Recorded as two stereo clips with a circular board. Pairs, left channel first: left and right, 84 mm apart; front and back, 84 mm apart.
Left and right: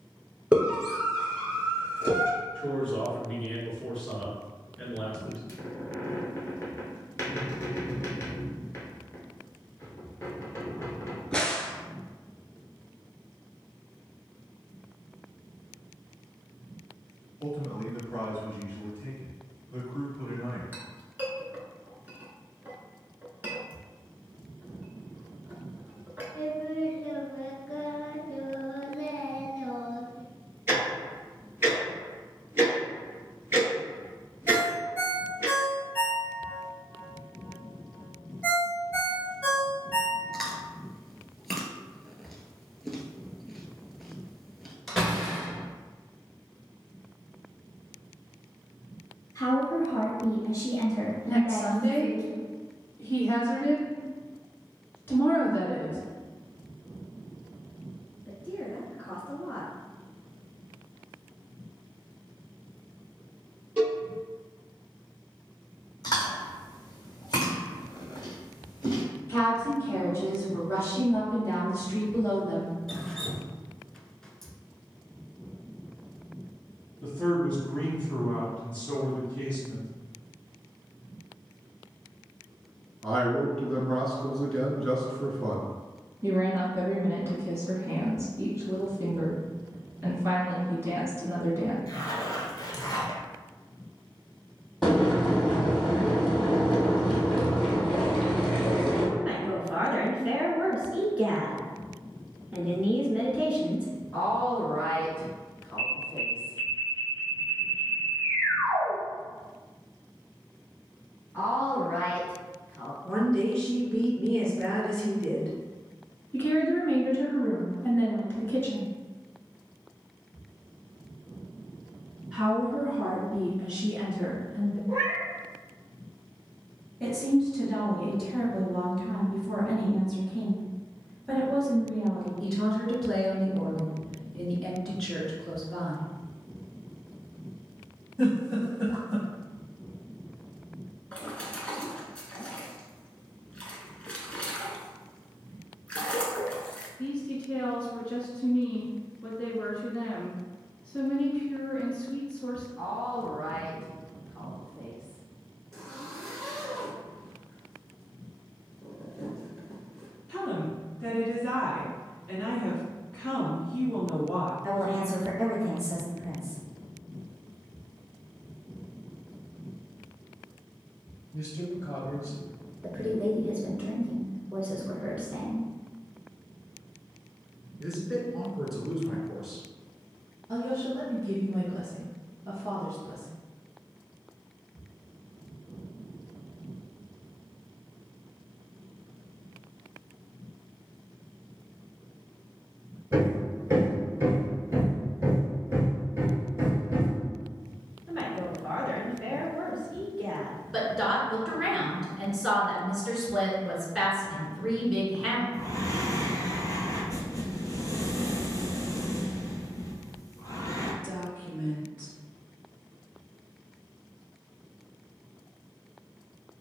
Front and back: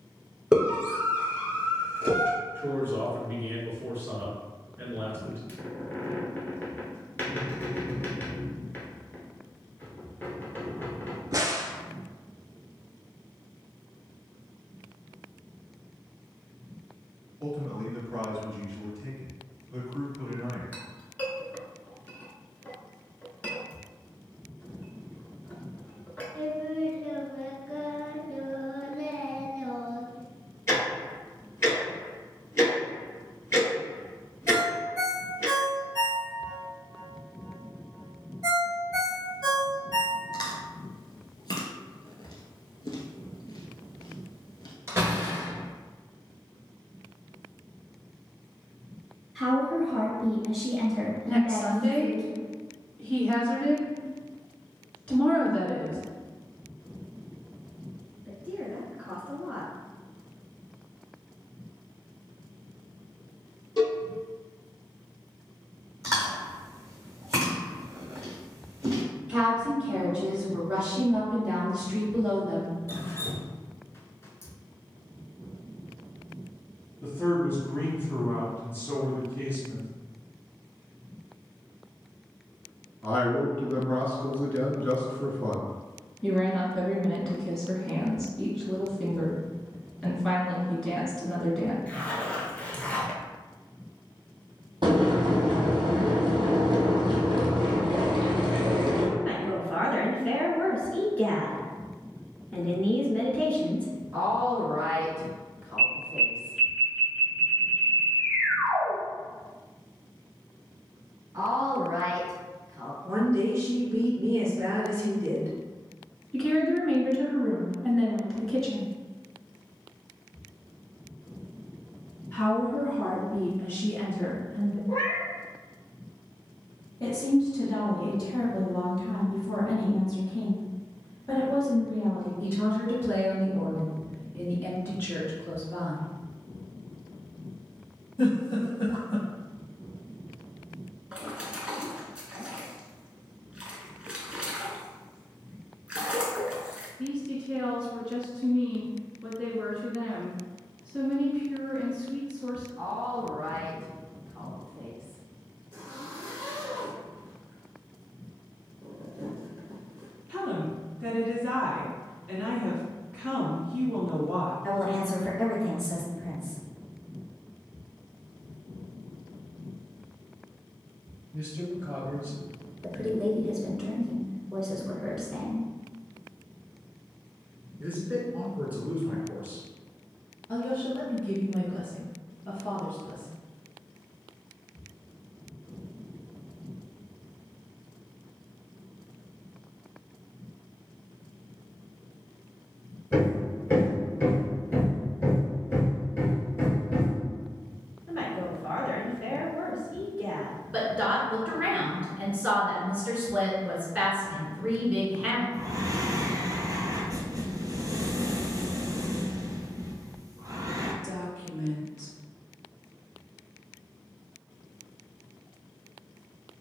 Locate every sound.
0.5 s a scream: 125° right, 1.1 m; by 2.3 s 125° left, 1.4 m
2.5 s a man speaking: 160° left, 1.2 m
5.5 s a squeak: 55° left, 1.1 m
11.3 s a crack: 165° left, 0.5 m
17.4 s a man speaking: 150° left, 2.0 m
20.7 s a clink: 50° right, 0.7 m
26.3 s singing: 65° left, 1.0 m
30.7 s ticking: 40° right, 1.3 m
34.5 s a ringtone: 160° left, 1.8 m
40.3 s chewing: straight ahead, 0.5 m
44.9 s a door slam: straight behind, 1.3 m
49.4 s a woman speaking: 95° left, 1.7 m
51.3 s a woman speaking: 65° left, 1.3 m
58.2 s a woman speaking: 130° left, 1.1 m
63.8 s a cowbell: 25° right, 1.9 m
66.0 s chewing: 125° left, 1.5 m
69.3 s a woman speaking: 115° left, 1.7 m
72.9 s dripping: 10° left, 0.5 m
77.0 s a man speaking: 30° left, 1.7 m
83.0 s a man speaking: 15° left, 1.2 m
86.2 s a woman speaking: 75° right, 1.7 m
91.9 s a zipper: 70° left, 1.0 m
94.8 s boiling: straight behind, 1.2 m
99.2 s a woman speaking: 45° right, 1.1 m
104.1 s a woman speaking: 140° left, 1.3 m
105.8 s an alarm: 105° left, 1.1 m
111.3 s a woman speaking: 145° left, 2.0 m
113.0 s a woman speaking: 165° left, 1.3 m
116.3 s a woman speaking: 85° left, 1.1 m
122.3 s a woman speaking: 25° right, 1.3 m
124.9 s a cat meowing: 40° right, 1.7 m
127.0 s a woman speaking: 5° right, 2.0 m
132.4 s a woman speaking: 10° left, 1.3 m
138.2 s a giggle: 10° right, 1.9 m
141.1 s a splash: 135° left, 0.7 m
147.0 s a woman speaking: 125° left, 1.1 m
152.8 s a woman speaking: 165° right, 1.8 m
155.7 s a zipper: 165° left, 1.6 m
160.3 s a woman speaking: 140° left, 1.2 m
164.6 s a woman speaking: 60° right, 1.9 m
171.3 s a man speaking: 125° left, 1.8 m
172.8 s a woman speaking: 110° right, 1.1 m
177.8 s a man speaking: 170° right, 1.1 m
180.5 s a woman speaking: 60° right, 1.8 m
193.1 s hammering: 50° right, 1.5 m
198.1 s a woman speaking: 25° right, 1.9 m
200.7 s a woman speaking: 170° right, 1.3 m
205.5 s breathing: 135° left, 0.6 m
211.0 s a woman speaking: 35° right, 1.9 m